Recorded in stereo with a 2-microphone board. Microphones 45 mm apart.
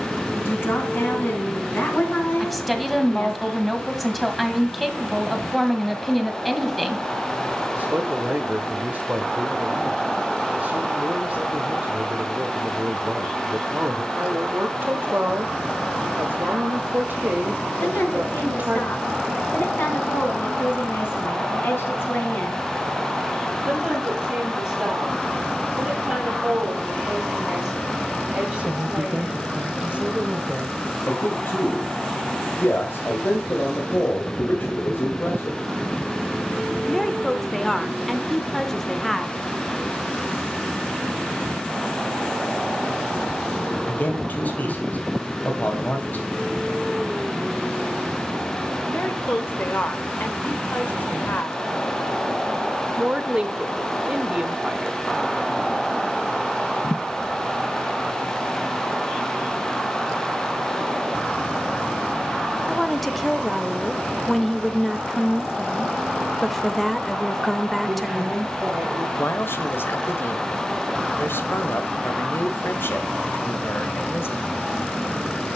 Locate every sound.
0.3 s a woman speaking: 55° left (ahead or behind), 4.5 m
2.4 s a woman speaking: 5° left (ahead or behind), 2 m
7.8 s a man speaking: 35° right (ahead or behind), 1.1 m
14.1 s a woman speaking: 45° right (ahead or behind), 1.7 m
17.8 s a woman speaking: 55° left (ahead or behind), 4 m
23.6 s a woman speaking: 10° right (ahead or behind), 8 m
28.5 s a woman speaking: 20° right (ahead or behind), 1.7 m
31.1 s a man speaking: 50° left (ahead or behind), 2 m
36.9 s a woman speaking: 5° left (ahead or behind), 0.9 m
43.9 s a man speaking: 40° left (ahead or behind), 3 m
48.9 s a woman speaking: 45° left (ahead or behind), 1.3 m
53.0 s a woman speaking: 20° right (ahead or behind), 1.0 m
56.8 s a thud: 35° left (ahead or behind), 1.0 m
62.7 s a woman speaking: 5° left (ahead or behind), 0.9 m
67.9 s a woman speaking: 10° right (ahead or behind), 8 m
69.2 s a man speaking: 55° left (ahead or behind), 1.3 m